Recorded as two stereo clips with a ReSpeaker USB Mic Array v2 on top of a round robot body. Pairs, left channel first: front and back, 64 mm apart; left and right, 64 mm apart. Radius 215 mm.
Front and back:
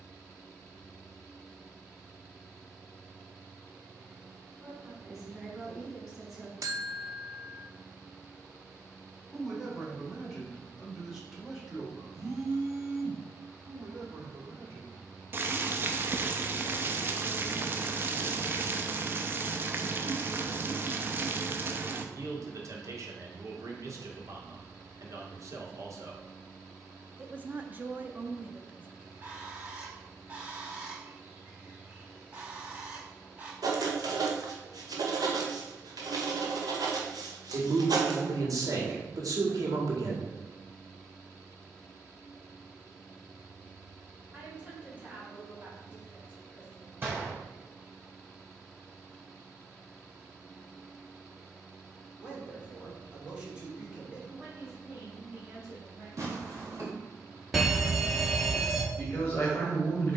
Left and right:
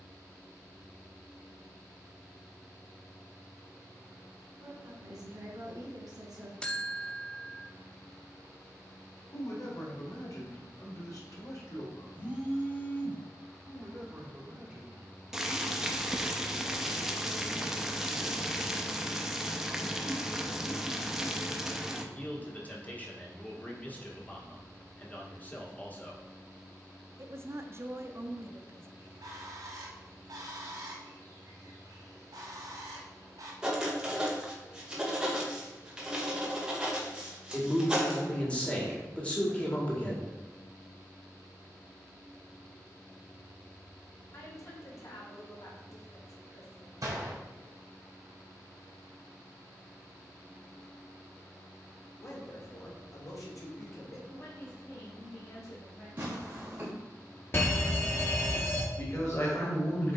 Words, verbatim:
Who would ever have imagined, under this terrestrial roof, who would ever have imagined? Yield to the temptation, and you will bring mischief upon them, and on yourself also. It was not joy only that Pizza gave. It moved quickly and sank, but soon came up again. I am tempted to add a little baptistic to Christmas. When, therefore, a motion to recommit... When these came, he answered them readily. Because I find the woman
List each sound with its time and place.
4.6 s a woman speaking: 105° right, 3 m
6.6 s a buzzer: 165° left, 1.2 m
9.3 s a man speaking: 95° left, 2.5 m
12.1 s a phone buzzing: 145° left, 2.5 m
13.7 s a man speaking: 165° right, 3 m
15.3 s boiling: 170° right, 1.1 m
22.1 s a man speaking: 150° left, 1.8 m
27.2 s a woman speaking: 125° right, 1.1 m
29.0 s a bird: 110° right, 0.8 m
33.6 s writing: 170° right, 1.6 m
37.5 s a man speaking: 160° left, 2 m
44.3 s a woman speaking: 115° left, 3 m
47.0 s a gunshot: 125° right, 2.5 m
52.2 s a man speaking: 110° left, 2.5 m
54.3 s a woman speaking: 105° left, 2.5 m
56.2 s tearing paper: 145° right, 3 m
57.5 s a fire alarm: 95° left, 2.0 m
59.0 s a man speaking: 60° left, 2.0 m